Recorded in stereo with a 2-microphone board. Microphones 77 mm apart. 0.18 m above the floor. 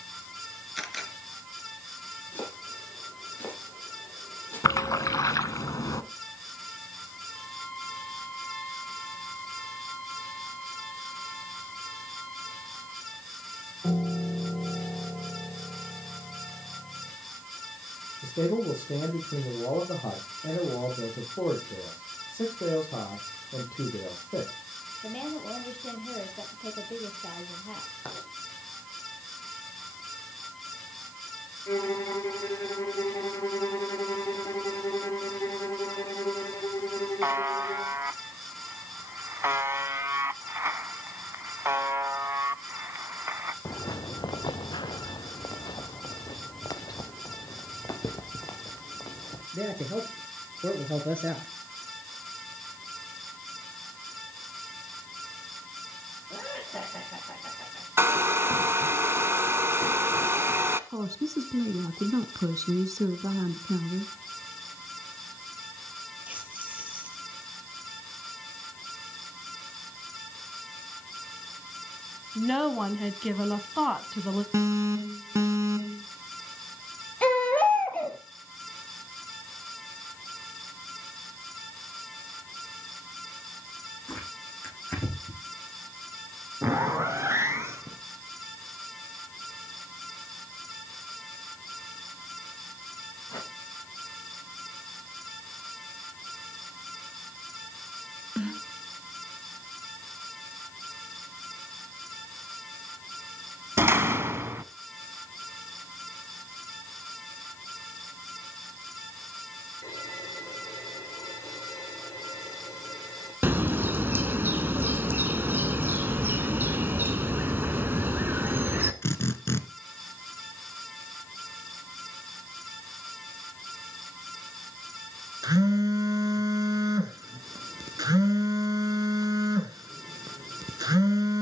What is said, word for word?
The stable will stand between the wall of the hut and a wall built of forage bales, six bales high and two bales thick. The man that will understand her has got to take a bigger size and hat. May I can help you, or it will help us out. Gosh, Missus Blaylock would not personally serve behind the counter. No one had given a thought to the little...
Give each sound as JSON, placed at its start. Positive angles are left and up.
{"t": 0.8, "sound": "a camera shutter", "side_deg": 0, "distance_m": 3.0}
{"t": 2.3, "sound": "chopping", "side_deg": 25, "distance_m": 7.5}
{"t": 4.6, "sound": "a splash", "side_deg": 50, "distance_m": 0.9}
{"t": 7.3, "sound": "a violin", "side_deg": 10, "distance_m": 8.5}
{"t": 13.8, "sound": "a piano", "side_deg": 10, "distance_m": 6.5}
{"t": 18.2, "sound": "a man speaking", "side_deg": 40, "distance_m": 6.5}
{"t": 25.0, "sound": "a woman speaking", "side_deg": 15, "distance_m": 5.5}
{"t": 28.1, "sound": "writing", "side_deg": 20, "distance_m": 7.5}
{"t": 31.7, "sound": "a violin", "side_deg": 45, "distance_m": 1.9}
{"t": 37.2, "sound": "a buzzer", "side_deg": -35, "distance_m": 0.6}
{"t": 43.6, "sound": "footsteps", "side_deg": 45, "distance_m": 0.6}
{"t": 49.5, "sound": "a man speaking", "side_deg": -30, "distance_m": 3.5}
{"t": 56.3, "sound": "laughter", "side_deg": 10, "distance_m": 9.5}
{"t": 58.0, "sound": "a hair dryer", "side_deg": -30, "distance_m": 1.0}
{"t": 60.9, "sound": "a woman speaking", "side_deg": -50, "distance_m": 1.4}
{"t": 66.3, "sound": "keys jangling", "side_deg": -15, "distance_m": 3.0}
{"t": 72.3, "sound": "a woman speaking", "side_deg": 0, "distance_m": 1.1}
{"t": 74.5, "sound": "an alarm", "side_deg": -40, "distance_m": 1.5}
{"t": 77.2, "sound": "a baby crying", "side_deg": 20, "distance_m": 2.5}
{"t": 84.1, "sound": "tearing paper", "side_deg": 25, "distance_m": 9.5}
{"t": 86.6, "sound": "a zipper", "side_deg": -35, "distance_m": 3.0}
{"t": 93.3, "sound": "a whoosh", "side_deg": 45, "distance_m": 9.5}
{"t": 98.4, "sound": "a snare drum", "side_deg": -10, "distance_m": 1.2}
{"t": 103.8, "sound": "a door slam", "side_deg": -35, "distance_m": 0.8}
{"t": 109.8, "sound": "a violin", "side_deg": 50, "distance_m": 7.5}
{"t": 113.4, "sound": "a bird", "side_deg": -25, "distance_m": 1.3}
{"t": 119.0, "sound": "a drill", "side_deg": 35, "distance_m": 1.3}
{"t": 125.4, "sound": "a phone buzzing", "side_deg": -60, "distance_m": 1.2}